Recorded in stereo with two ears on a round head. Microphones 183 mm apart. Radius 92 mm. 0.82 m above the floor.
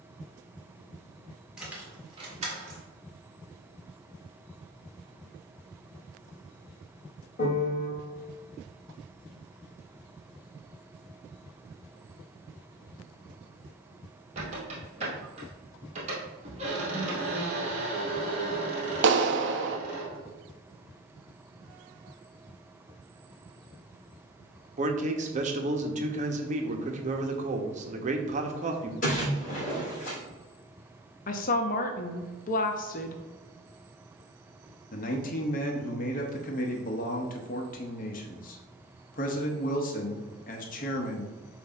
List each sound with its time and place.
1.6 s keys jangling: 5° right (ahead or behind), 1.7 m; by 2.8 s 40° right (ahead or behind), 2.5 m
7.4 s a piano: 35° left (ahead or behind), 2.5 m
14.3 s a squeak: 35° right (ahead or behind), 2.5 m
19.0 s a clap: 60° right (ahead or behind), 0.8 m
24.8 s a man speaking: 35° right (ahead or behind), 1.0 m
29.0 s a splash: 40° left (ahead or behind), 2.5 m
31.3 s a woman speaking: 40° left (ahead or behind), 0.6 m
34.9 s a man speaking: 40° left (ahead or behind), 0.8 m